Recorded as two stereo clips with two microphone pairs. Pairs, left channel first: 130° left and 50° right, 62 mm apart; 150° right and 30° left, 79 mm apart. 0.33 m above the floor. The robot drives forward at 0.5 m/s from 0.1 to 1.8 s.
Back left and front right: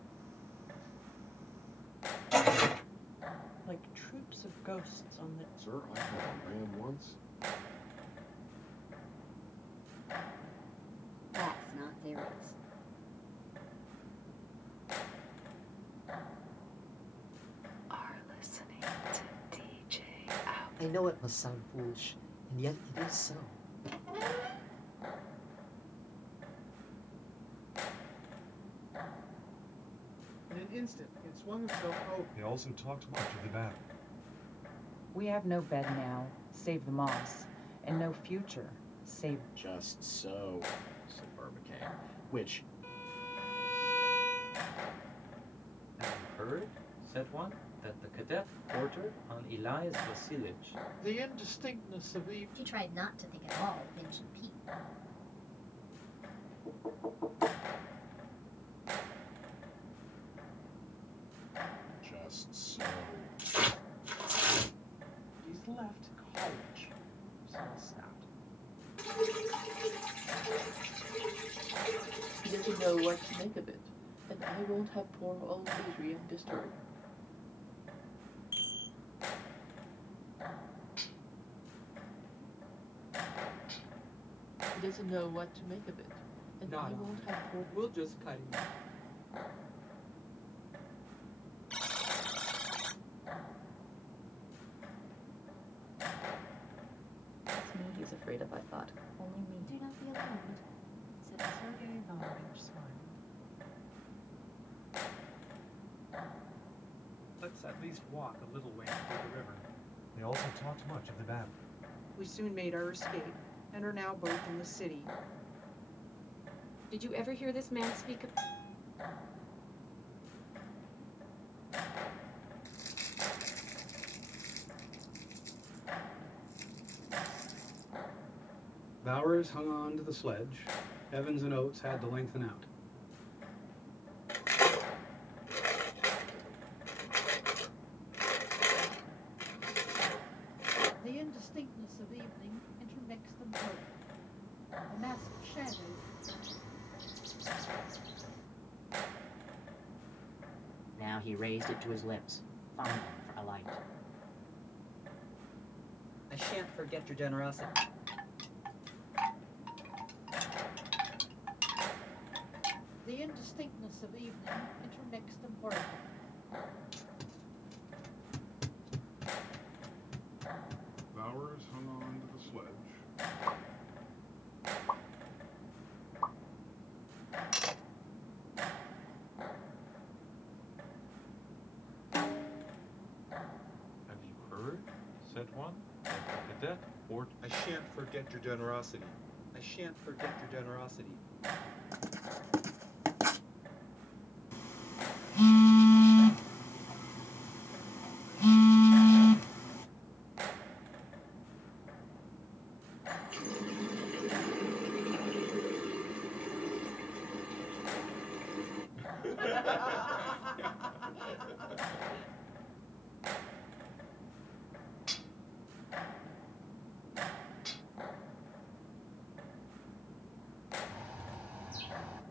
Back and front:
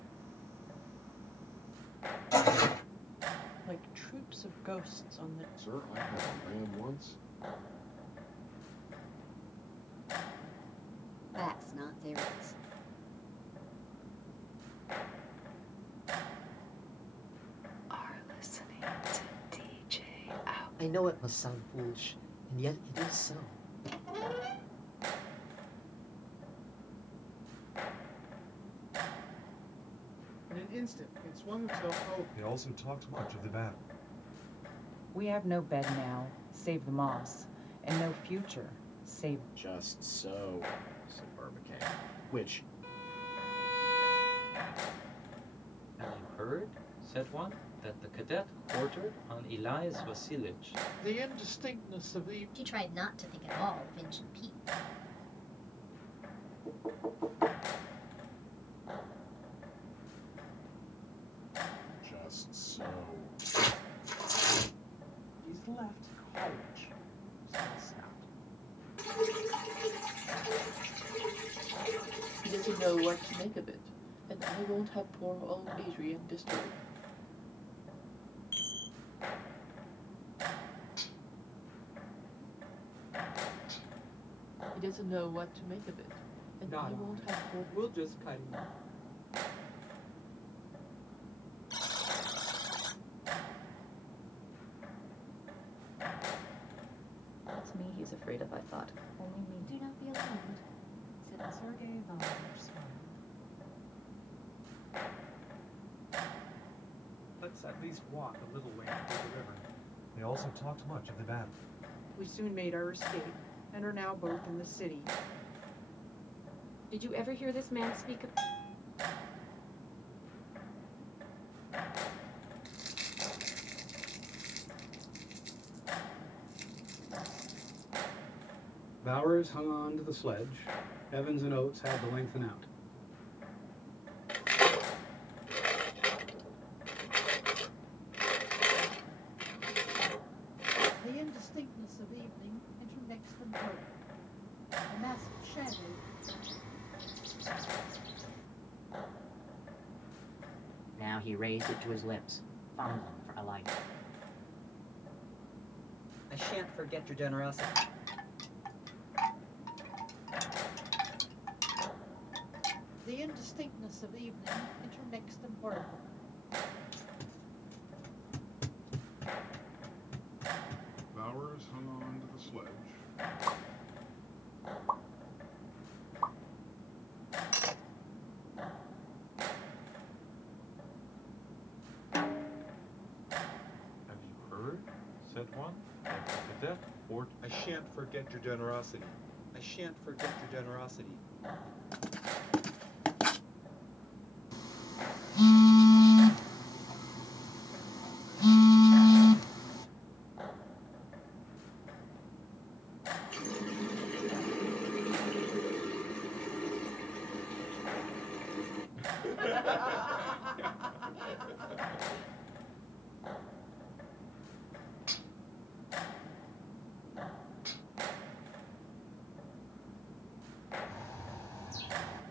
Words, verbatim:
Like troops of ghosts on the... Sir, I have ran once. Facts, not theories. Are listening to D J Out. I know it must sound foolish, and yet it is so. In an instant, it swung himself over. He also talked much of the battle. We have no bed now, save the moss, and no future, save... Just so, said Barbicane, which... Have you heard, said one, that the cadet quartered on Elias Vasilich? The indistinctness of the... He tried not to think at all of Injun Pete. Just so. He's left college. He doesn't know what to make of it, and I won't have poor old Adrian disturbed. He doesn't know what to make of it, and Not I won't I. have poor... We'll just cut him. It's me he's afraid of, I thought. Only me. Do not be alarmed, said Sergei Ivanovich, smiling. Let's at least walk a little way toward the river. They also talked much of the battle. We soon made our escape, and are now both in the city. Did you ever hear this man speak of... Bowers hung on to the sledge. Evans and Oates had to lengthen out. The indistinctness of evening intermixed them both. The massive shadow. Now he raised it to his lips, fumbling for a light. I shan't forget your generosity. The indistinctness of evening intermixed them both. Bowers hung on to the sledge. Have you heard, said one, that the cadet court... I shan't forget your generosity. I shan't forget your generosity.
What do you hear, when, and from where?
2.3 s tearing paper: 150° right, 1.1 m
3.7 s a woman speaking: 95° left, 1.0 m
5.6 s a man speaking: 150° left, 1.4 m
11.4 s a woman speaking: 65° right, 0.9 m
17.9 s whispering: 75° right, 1.0 m
20.8 s a man speaking: 150° left, 1.1 m
23.8 s a squeak: 70° right, 0.9 m
30.5 s a man speaking: 40° right, 1.4 m
32.4 s a man speaking: 110° right, 1.9 m
35.1 s a woman speaking: 90° left, 0.8 m
39.6 s a man speaking: 165° left, 1.2 m
42.8 s a violin: 85° left, 1.0 m
46.0 s a man speaking: 70° right, 1.8 m
51.0 s a man speaking: 155° left, 1.0 m
52.5 s a woman speaking: 55° right, 1.9 m
56.6 s knocking: 105° left, 1.7 m
62.0 s a man speaking: 130° right, 1.9 m
63.4 s tearing paper: 115° right, 1.5 m
65.4 s a woman speaking: 120° right, 2.0 m
69.0 s dripping: 170° left, 1.3 m
72.4 s a woman speaking: 75° right, 1.2 m
78.5 s a chime: 95° right, 0.7 m
81.0 s dishes clattering: 175° right, 1.4 m
84.8 s a woman speaking: 70° left, 0.9 m
86.6 s a woman speaking: 155° right, 1.0 m
91.7 s a buzzer: 160° right, 0.8 m
97.6 s a woman speaking: 95° right, 1.0 m
99.7 s a woman speaking: 145° left, 1.3 m
101.5 s a woman speaking: 110° right, 2 m
107.4 s a man speaking: 175° left, 1.8 m
110.2 s a man speaking: 150° left, 2.5 m
112.2 s a woman speaking: 145° right, 0.8 m
116.9 s a woman speaking: straight behind, 1.3 m
118.4 s a bell: 125° left, 1.6 m
122.7 s crumpling: 105° left, 1.5 m
129.0 s a man speaking: 170° right, 0.9 m
134.3 s cutlery clinking: 140° left, 0.6 m
141.0 s a man speaking: 170° right, 1.3 m
144.9 s a bird: 140° left, 1.4 m
151.0 s a man speaking: 150° left, 1.7 m
156.3 s a man speaking: 165° left, 1.6 m
157.8 s a chime: 115° right, 2 m
163.0 s a man speaking: 105° left, 1.1 m
166.9 s tape being pulled: 130° right, 1.4 m
171.1 s a man speaking: 40° right, 1.2 m
173.5 s a pop: 90° left, 0.6 m
177.5 s cutlery clinking: 15° left, 0.5 m
182.2 s a snare drum: 160° left, 0.7 m
184.1 s a man speaking: 175° left, 1.1 m
187.4 s a man speaking: 125° right, 1.2 m
189.5 s a man speaking: 145° left, 0.8 m
191.9 s writing: 80° right, 0.6 m
194.5 s a phone buzzing: 170° left, 0.6 m
203.1 s a running tap: 95° right, 0.9 m
209.0 s laughter: 80° left, 0.9 m
215.1 s dishes clattering: 45° left, 0.6 m
220.9 s a bird: 110° right, 2.0 m